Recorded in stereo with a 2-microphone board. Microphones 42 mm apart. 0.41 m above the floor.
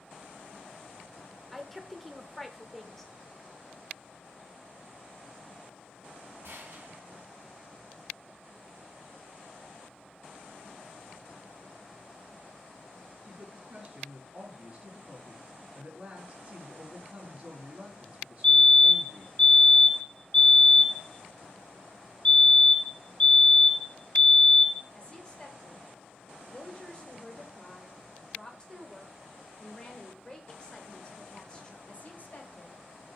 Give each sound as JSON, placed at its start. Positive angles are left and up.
{"t": 1.5, "sound": "a woman speaking", "side_deg": 5, "distance_m": 0.9}
{"t": 6.4, "sound": "a gunshot", "side_deg": -75, "distance_m": 2.5}
{"t": 13.2, "sound": "a woman speaking", "side_deg": -40, "distance_m": 4.0}
{"t": 18.4, "sound": "a fire alarm", "side_deg": 35, "distance_m": 2.0}
{"t": 24.9, "sound": "a woman speaking", "side_deg": 20, "distance_m": 1.2}
{"t": 31.9, "sound": "a woman speaking", "side_deg": 50, "distance_m": 1.9}